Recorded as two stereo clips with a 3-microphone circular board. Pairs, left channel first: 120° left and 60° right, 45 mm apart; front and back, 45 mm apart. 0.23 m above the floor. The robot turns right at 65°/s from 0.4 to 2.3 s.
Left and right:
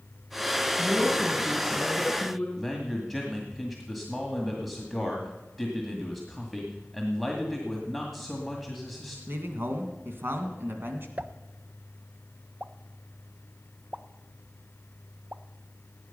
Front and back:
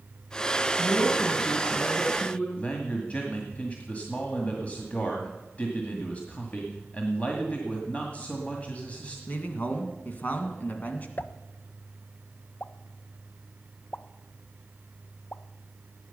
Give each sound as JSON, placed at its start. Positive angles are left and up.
{"t": 0.8, "sound": "a woman speaking", "azimuth_deg": -25, "distance_m": 3.5}
{"t": 2.6, "sound": "a man speaking", "azimuth_deg": 30, "distance_m": 1.9}
{"t": 9.3, "sound": "a man speaking", "azimuth_deg": -45, "distance_m": 1.8}
{"t": 11.2, "sound": "a pop", "azimuth_deg": -20, "distance_m": 0.6}